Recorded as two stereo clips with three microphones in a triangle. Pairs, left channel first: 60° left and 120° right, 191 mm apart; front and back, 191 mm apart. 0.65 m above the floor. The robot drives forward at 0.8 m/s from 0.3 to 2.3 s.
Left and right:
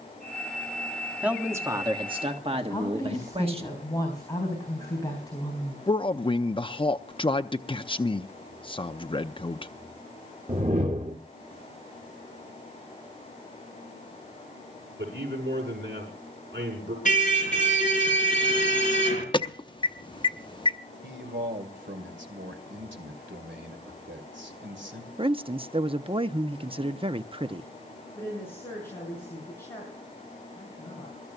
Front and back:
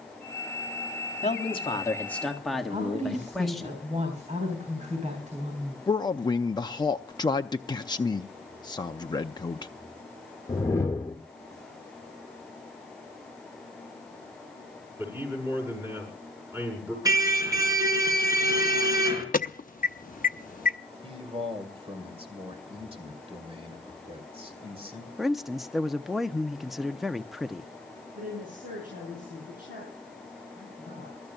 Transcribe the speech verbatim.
Feldman's father had stuck by the rule but had questioned. Once out of the country back to London. Broadwing, the hawk tried to catch me, sobbed Redcoat. But even more than that, I am... evolved from its more intimate domain of wits and sin. For instance, there was a boy whom he considered very pretty. But in this search I received a check.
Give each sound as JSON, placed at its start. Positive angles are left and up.
{"t": 1.2, "sound": "a man speaking", "azimuth_deg": -40, "distance_m": 1.5}
{"t": 2.7, "sound": "a woman speaking", "azimuth_deg": 130, "distance_m": 4.5}
{"t": 5.9, "sound": "a man speaking", "azimuth_deg": 40, "distance_m": 0.5}
{"t": 10.5, "sound": "a whoosh", "azimuth_deg": -75, "distance_m": 1.6}
{"t": 15.0, "sound": "a man speaking", "azimuth_deg": -100, "distance_m": 6.0}
{"t": 17.1, "sound": "a car horn", "azimuth_deg": 110, "distance_m": 4.5}
{"t": 19.3, "sound": "an alarm", "azimuth_deg": 5, "distance_m": 0.8}
{"t": 21.0, "sound": "a man speaking", "azimuth_deg": -120, "distance_m": 2.5}
{"t": 25.2, "sound": "a man speaking", "azimuth_deg": -95, "distance_m": 0.6}
{"t": 28.1, "sound": "a woman speaking", "azimuth_deg": 140, "distance_m": 7.0}